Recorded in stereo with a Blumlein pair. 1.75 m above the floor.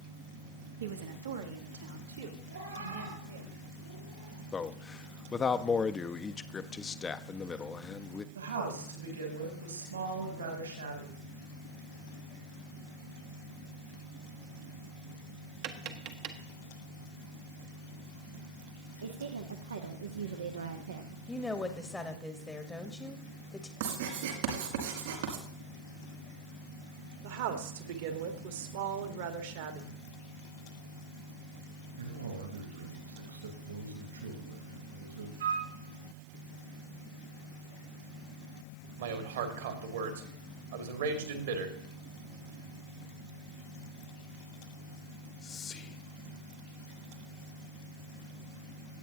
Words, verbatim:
He was an authority in town, too. So, without more ado, each gripped his staff in the middle, and with... The house, to begin with, was small and rather shabby. A statement of title is usually a dry affair. You know what the setup is there, don't you? The, t- the house, to begin with, was small and rather shabby. My own heart caught the words. I was enraged and bitter.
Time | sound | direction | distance
0.8 | a woman speaking | 65° right | 1.0 m
2.5 | a cat meowing | 65° right | 3.5 m
4.5 | a man speaking | 15° left | 0.7 m
8.3 | a woman speaking | 70° right | 3 m
15.6 | tapping | 45° right | 1.0 m
19.0 | a woman speaking | 70° right | 0.7 m
21.3 | a woman speaking | 5° left | 1.1 m
23.8 | writing | 55° right | 2 m
27.2 | a woman speaking | 55° right | 1.5 m
32.0 | a man speaking | 70° right | 3.5 m
35.4 | a flute | 65° right | 3 m
39.0 | a man speaking | 60° right | 1.9 m
45.4 | whispering | 25° left | 1.0 m